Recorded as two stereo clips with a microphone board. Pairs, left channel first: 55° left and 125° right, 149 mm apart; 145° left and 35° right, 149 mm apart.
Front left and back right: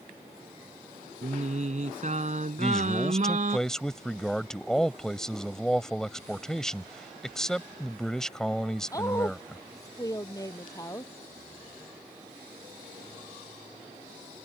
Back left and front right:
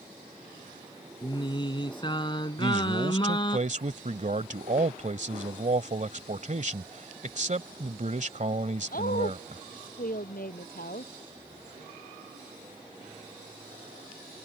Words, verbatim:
These rules took place with regard to all places of lawful exportation, except the British colonies in oh, America. Squealed Maid Metal.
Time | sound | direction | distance
1.2 | singing | 160° right | ?
2.6 | a man speaking | 30° right | ?
8.9 | a woman speaking | 125° left | ?